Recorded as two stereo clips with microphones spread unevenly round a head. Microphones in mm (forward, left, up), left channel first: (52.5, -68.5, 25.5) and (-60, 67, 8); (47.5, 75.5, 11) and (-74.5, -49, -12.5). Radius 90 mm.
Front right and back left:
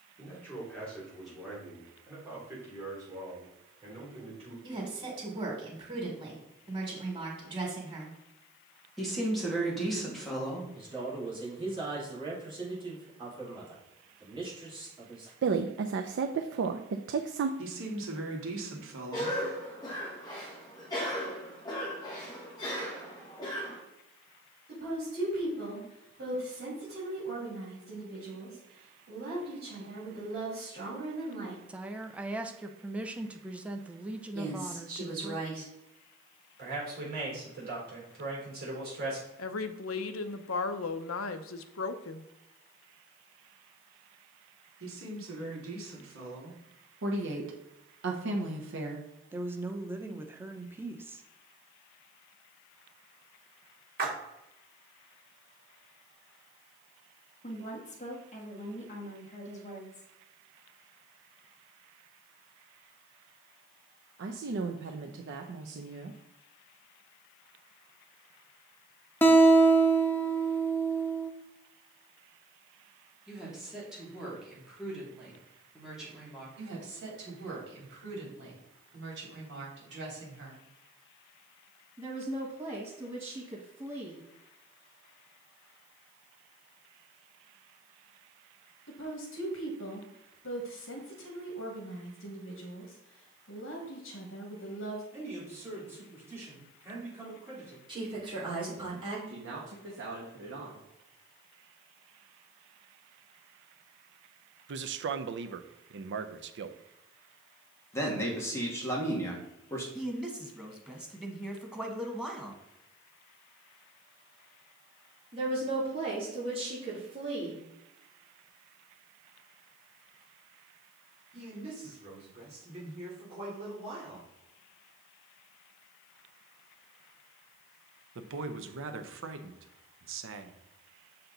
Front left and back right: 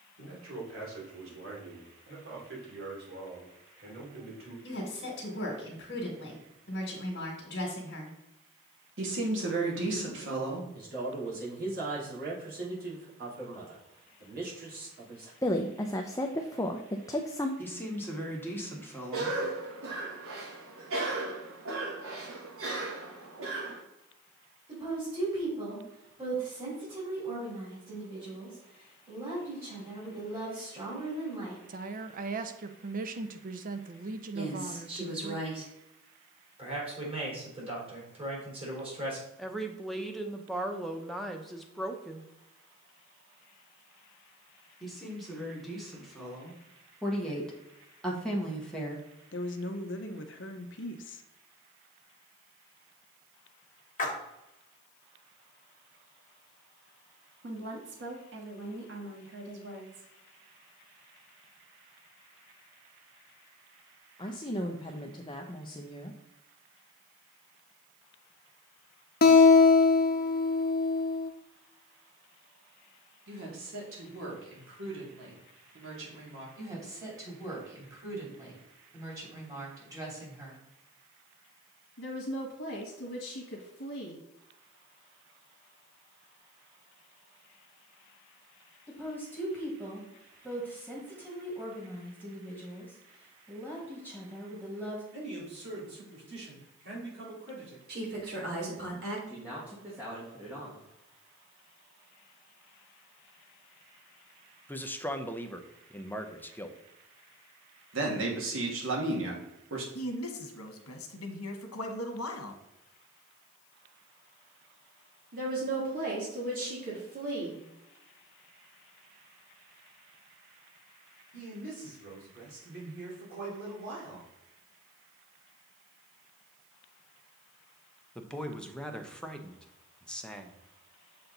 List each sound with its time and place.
0.2 s a man speaking: 125° right, 3 m; by 4.5 s 170° right, 3.5 m
4.6 s a woman speaking: 65° left, 1.8 m
9.0 s a woman speaking: 140° right, 2 m
10.8 s a man speaking: 170° right, 3 m
15.4 s a woman speaking: 120° left, 0.5 m
17.6 s a woman speaking: 125° left, 1.6 m
19.1 s a cough: 120° right, 1.1 m
24.7 s a woman speaking: 160° left, 4 m
31.7 s a woman speaking: 150° right, 0.6 m
34.3 s a woman speaking: 165° left, 3.5 m
36.6 s a man speaking: 165° left, 3.5 m
39.4 s a woman speaking: 45° right, 0.6 m
44.8 s a woman speaking: 135° left, 2.5 m
47.0 s a woman speaking: 135° left, 1.2 m
49.3 s a woman speaking: 55° left, 0.7 m
54.0 s a splash: 95° left, 1.5 m
57.4 s a woman speaking: 100° right, 1.6 m
64.2 s a woman speaking: 110° left, 0.7 m
69.2 s a guitar: 25° left, 0.6 m
73.3 s a woman speaking: 145° right, 2.5 m
76.6 s a woman speaking: 155° left, 3 m
82.0 s a woman speaking: 55° left, 1.4 m
88.9 s a woman speaking: 55° right, 1.4 m
95.1 s a man speaking: 155° right, 4 m
97.9 s a woman speaking: 165° right, 3 m
99.3 s a man speaking: 145° left, 1.6 m
104.7 s a man speaking: 130° left, 0.6 m
107.9 s a man speaking: 125° right, 1.8 m
110.0 s a man speaking: 45° left, 1.2 m
115.3 s a woman speaking: 170° right, 2.5 m
121.3 s a man speaking: 175° right, 2.5 m
128.2 s a man speaking: 130° left, 0.8 m